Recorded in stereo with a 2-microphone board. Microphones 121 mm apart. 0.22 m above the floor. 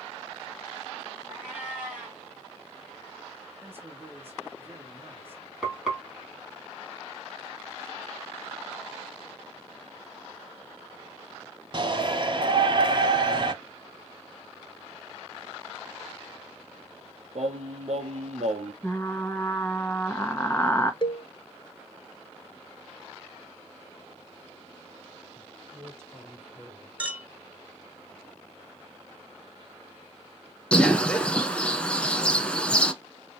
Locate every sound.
1.3 s a cat meowing: 15° right (ahead or behind), 4 m
3.6 s a man speaking: 20° right (ahead or behind), 2 m
5.6 s frying: 5° right (ahead or behind), 4 m
11.7 s a shout: 40° right (ahead or behind), 1.3 m
17.4 s singing: 70° right (ahead or behind), 0.8 m
18.8 s frying: 20° left (ahead or behind), 0.7 m
21.0 s a cowbell: 45° left (ahead or behind), 0.5 m
25.4 s a woman speaking: 25° right (ahead or behind), 5 m
27.0 s a clink: 10° right (ahead or behind), 1.3 m
30.7 s a bird: 10° left (ahead or behind), 0.9 m